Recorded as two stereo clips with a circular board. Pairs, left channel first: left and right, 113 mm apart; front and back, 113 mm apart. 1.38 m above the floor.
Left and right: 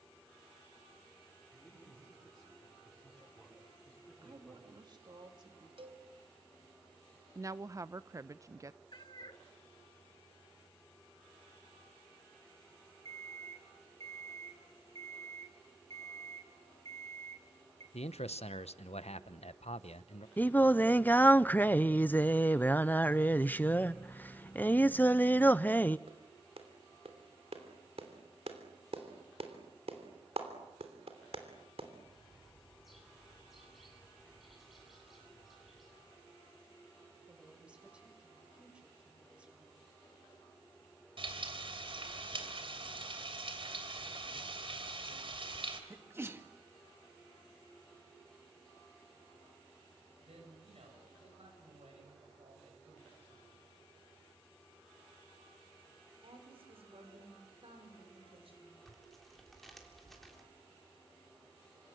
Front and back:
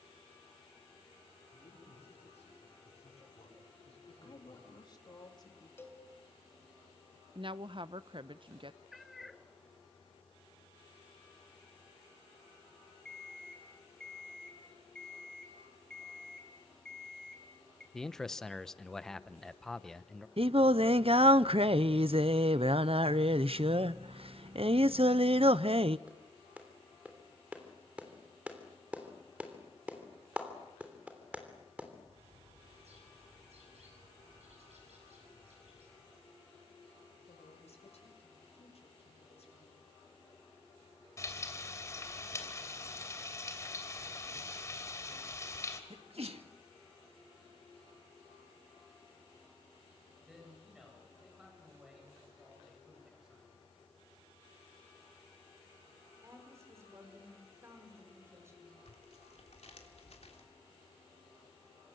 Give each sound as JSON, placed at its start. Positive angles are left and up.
{"t": 1.5, "sound": "a man speaking", "azimuth_deg": 5, "distance_m": 10.0}
{"t": 4.2, "sound": "a woman speaking", "azimuth_deg": -45, "distance_m": 3.0}
{"t": 5.8, "sound": "a cowbell", "azimuth_deg": -65, "distance_m": 3.5}
{"t": 7.3, "sound": "a woman speaking", "azimuth_deg": -145, "distance_m": 0.6}
{"t": 8.9, "sound": "a cat meowing", "azimuth_deg": 95, "distance_m": 1.0}
{"t": 13.1, "sound": "an alarm clock", "azimuth_deg": -80, "distance_m": 3.5}
{"t": 17.9, "sound": "a man speaking", "azimuth_deg": 85, "distance_m": 0.8}
{"t": 20.4, "sound": "singing", "azimuth_deg": 160, "distance_m": 0.5}
{"t": 26.1, "sound": "a clap", "azimuth_deg": -105, "distance_m": 3.0}
{"t": 32.0, "sound": "a bird", "azimuth_deg": 180, "distance_m": 10.0}
{"t": 37.3, "sound": "a woman speaking", "azimuth_deg": -10, "distance_m": 6.5}
{"t": 41.2, "sound": "frying", "azimuth_deg": -60, "distance_m": 3.0}
{"t": 45.9, "sound": "a sneeze", "azimuth_deg": -155, "distance_m": 1.9}
{"t": 50.2, "sound": "a man speaking", "azimuth_deg": -95, "distance_m": 9.0}
{"t": 56.2, "sound": "a woman speaking", "azimuth_deg": -115, "distance_m": 5.5}
{"t": 58.9, "sound": "tearing paper", "azimuth_deg": 0, "distance_m": 3.5}